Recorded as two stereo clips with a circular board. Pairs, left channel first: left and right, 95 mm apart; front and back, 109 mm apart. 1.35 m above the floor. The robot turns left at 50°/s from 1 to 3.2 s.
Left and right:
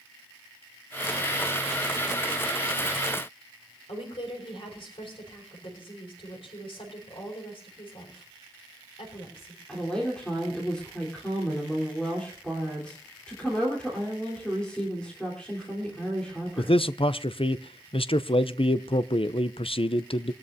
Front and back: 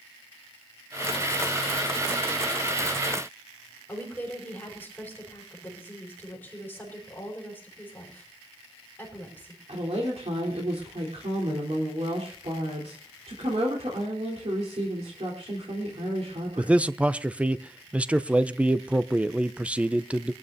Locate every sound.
3.9 s a woman speaking: 75° left, 5.5 m
9.7 s a woman speaking: 170° left, 4 m
16.6 s a man speaking: 100° left, 0.6 m